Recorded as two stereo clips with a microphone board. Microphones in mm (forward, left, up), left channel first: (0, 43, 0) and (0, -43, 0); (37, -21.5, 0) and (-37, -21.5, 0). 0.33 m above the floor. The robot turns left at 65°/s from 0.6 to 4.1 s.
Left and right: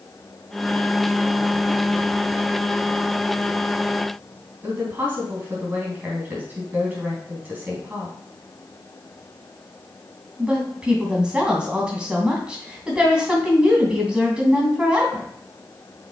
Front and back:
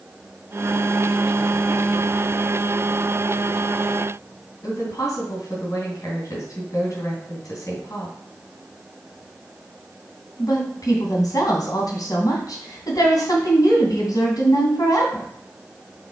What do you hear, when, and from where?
4.6 s a woman speaking: 25° right, 3 m
10.4 s a woman speaking: 15° right, 2 m